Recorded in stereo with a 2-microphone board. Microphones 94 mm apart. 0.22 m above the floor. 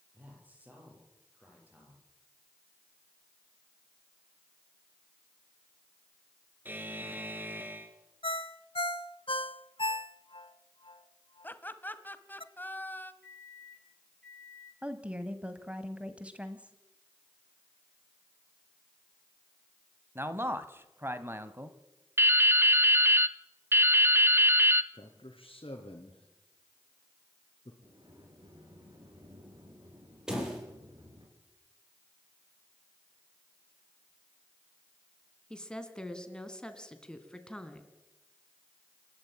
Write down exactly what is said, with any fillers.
"That's so!" cried Tom. "Oh dear," they both cried in great distress. "Now march!" cried my uncle. Chapter seven. He says there is no substitute for time.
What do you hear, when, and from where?
0.1 s a man speaking: 20° right (ahead or behind), 9.5 m
6.7 s a buzzer: 20° right (ahead or behind), 2.5 m
8.2 s a ringtone: 65° left (ahead or behind), 0.8 m
11.4 s laughter: 20° left (ahead or behind), 1.2 m
13.2 s a microwave: 10° left (ahead or behind), 6 m
14.8 s a woman speaking: 10° right (ahead or behind), 1.1 m
20.1 s a man speaking: 25° right (ahead or behind), 1.2 m
22.2 s dripping: 25° right (ahead or behind), 0.8 m
24.9 s a man speaking: 70° left (ahead or behind), 3 m
27.8 s a sliding door: 50° right (ahead or behind), 7.5 m
30.3 s a door slam: 5° right (ahead or behind), 5.5 m
35.5 s a woman speaking: 10° left (ahead or behind), 2.5 m